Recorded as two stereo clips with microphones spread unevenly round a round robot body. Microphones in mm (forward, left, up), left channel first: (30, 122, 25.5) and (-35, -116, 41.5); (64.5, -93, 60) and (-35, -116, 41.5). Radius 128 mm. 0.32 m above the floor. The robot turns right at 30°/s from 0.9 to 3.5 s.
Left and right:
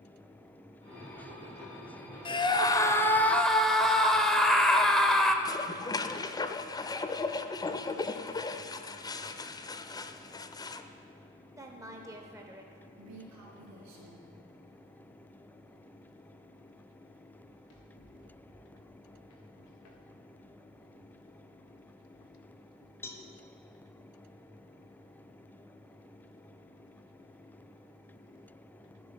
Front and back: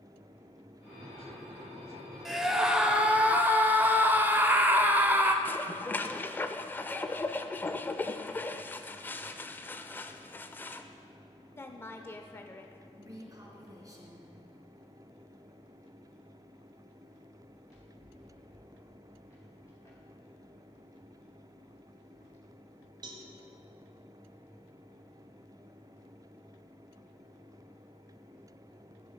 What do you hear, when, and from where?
2.2 s a scream: 120° left, 1.0 m; by 5.3 s 155° left, 1.0 m
5.5 s dishes clattering: 75° left, 0.5 m
11.6 s a woman speaking: 40° right, 0.8 m
13.0 s a woman speaking: 115° right, 4 m
17.4 s running footsteps: 100° left, 3.5 m; by 22.9 s 40° left, 0.9 m
23.0 s a cowbell: 155° left, 0.9 m